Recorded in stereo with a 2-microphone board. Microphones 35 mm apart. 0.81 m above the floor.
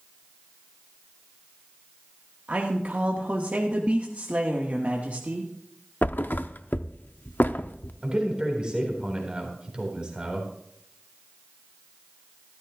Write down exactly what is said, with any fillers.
I am called Jose the Beast Slayer, Your Majesty. I'm getting fairly safe upon it now, he told Miss Howe.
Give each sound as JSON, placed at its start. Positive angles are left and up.
{"t": 2.5, "sound": "a man speaking", "side_deg": -45, "distance_m": 1.2}
{"t": 6.0, "sound": "a thud", "side_deg": 60, "distance_m": 0.6}
{"t": 8.0, "sound": "a man speaking", "side_deg": -20, "distance_m": 3.5}